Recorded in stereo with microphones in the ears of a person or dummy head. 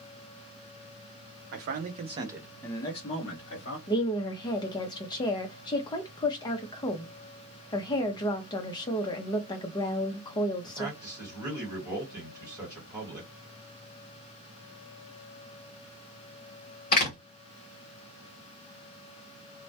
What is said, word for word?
I finally consented, and the next moment I found... Leaning her head against her chair, she had quite pushed out her comb. Her hair dropped on her shoulder and looked like a brown, coiled... The practice is really revolting to such a public.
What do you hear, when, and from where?
1.5 s a man speaking: 60° right (ahead or behind), 0.8 m; by 3.8 s 60° left (ahead or behind), 1.1 m
3.9 s a woman speaking: 30° left (ahead or behind), 0.5 m
10.7 s a man speaking: 10° right (ahead or behind), 1.3 m
16.9 s a door slam: 45° left (ahead or behind), 0.8 m